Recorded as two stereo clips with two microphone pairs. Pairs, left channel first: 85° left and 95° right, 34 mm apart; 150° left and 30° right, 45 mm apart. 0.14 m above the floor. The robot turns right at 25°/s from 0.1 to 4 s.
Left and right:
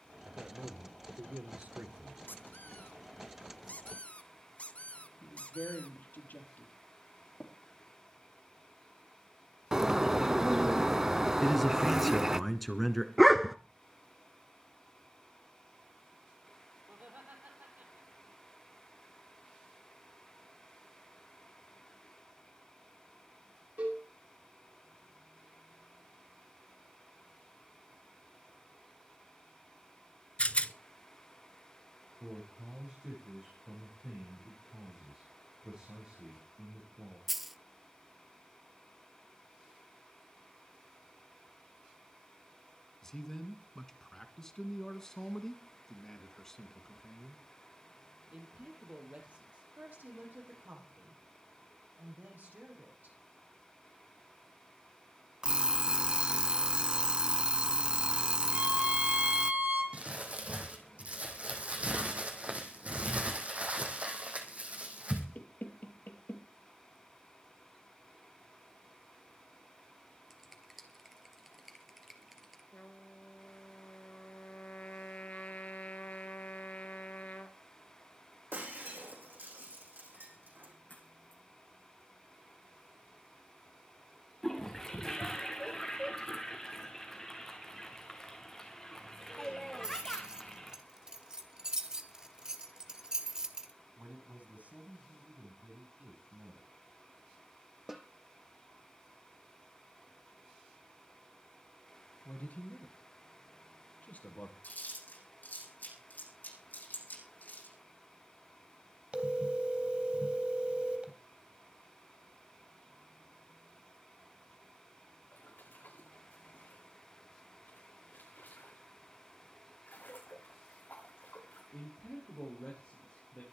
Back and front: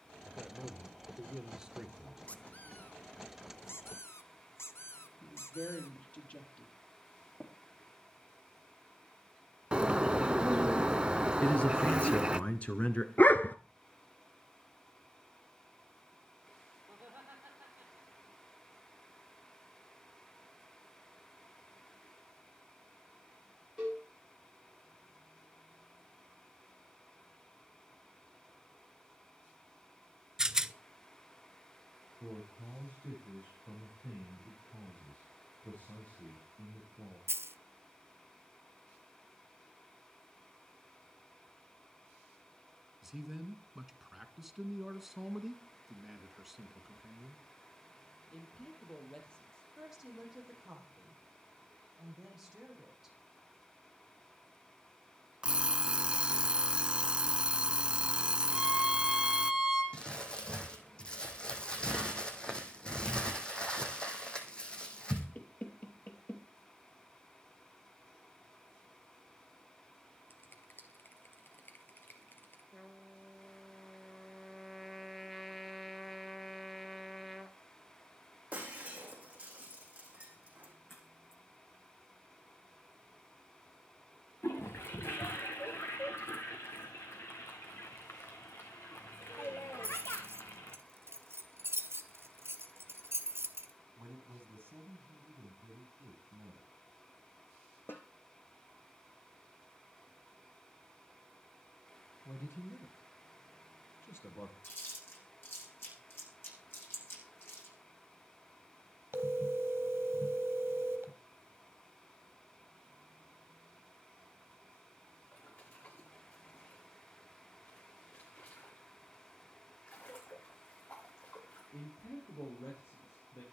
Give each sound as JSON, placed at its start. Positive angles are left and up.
{"t": 0.2, "sound": "a man speaking", "azimuth_deg": -135, "distance_m": 2.0}
{"t": 2.3, "sound": "a squeak", "azimuth_deg": 90, "distance_m": 0.9}
{"t": 5.2, "sound": "a woman speaking", "azimuth_deg": 100, "distance_m": 3.5}
{"t": 7.4, "sound": "tapping", "azimuth_deg": 105, "distance_m": 4.5}
{"t": 9.7, "sound": "a bird", "azimuth_deg": -55, "distance_m": 0.6}
{"t": 11.4, "sound": "a man speaking", "azimuth_deg": 175, "distance_m": 1.6}
{"t": 13.2, "sound": "a dog barking", "azimuth_deg": 180, "distance_m": 0.8}
{"t": 16.9, "sound": "laughter", "azimuth_deg": -75, "distance_m": 5.0}
{"t": 23.8, "sound": "a cowbell", "azimuth_deg": -110, "distance_m": 9.5}
{"t": 30.4, "sound": "a rattle", "azimuth_deg": 45, "distance_m": 0.5}
{"t": 32.2, "sound": "a man speaking", "azimuth_deg": -155, "distance_m": 6.0}
{"t": 37.3, "sound": "a dropped coin", "azimuth_deg": -10, "distance_m": 0.5}
{"t": 43.0, "sound": "a man speaking", "azimuth_deg": 45, "distance_m": 1.6}
{"t": 48.3, "sound": "a man speaking", "azimuth_deg": -140, "distance_m": 3.0}
{"t": 49.8, "sound": "a woman speaking", "azimuth_deg": -110, "distance_m": 6.5}
{"t": 55.4, "sound": "an alarm clock", "azimuth_deg": -75, "distance_m": 0.6}
{"t": 58.5, "sound": "a violin", "azimuth_deg": -100, "distance_m": 4.5}
{"t": 59.9, "sound": "crumpling", "azimuth_deg": -140, "distance_m": 3.0}
{"t": 65.3, "sound": "knocking", "azimuth_deg": 105, "distance_m": 3.0}
{"t": 70.3, "sound": "a finger snap", "azimuth_deg": 175, "distance_m": 3.0}
{"t": 72.7, "sound": "a trumpet", "azimuth_deg": 65, "distance_m": 1.2}
{"t": 78.5, "sound": "breaking glass", "azimuth_deg": -85, "distance_m": 5.5}
{"t": 80.9, "sound": "a crack", "azimuth_deg": 130, "distance_m": 9.5}
{"t": 84.4, "sound": "a toilet flushing", "azimuth_deg": 165, "distance_m": 3.0}
{"t": 89.8, "sound": "keys jangling", "azimuth_deg": -35, "distance_m": 1.9}
{"t": 94.0, "sound": "a man speaking", "azimuth_deg": -65, "distance_m": 4.5}
{"t": 97.9, "sound": "a snare drum", "azimuth_deg": -175, "distance_m": 2.0}
{"t": 102.2, "sound": "a man speaking", "azimuth_deg": 125, "distance_m": 3.5}
{"t": 104.6, "sound": "chewing", "azimuth_deg": 120, "distance_m": 8.5}
{"t": 109.1, "sound": "a phone ringing", "azimuth_deg": -45, "distance_m": 2.5}
{"t": 115.3, "sound": "a splash", "azimuth_deg": 110, "distance_m": 9.0}
{"t": 121.7, "sound": "a man speaking", "azimuth_deg": 145, "distance_m": 6.5}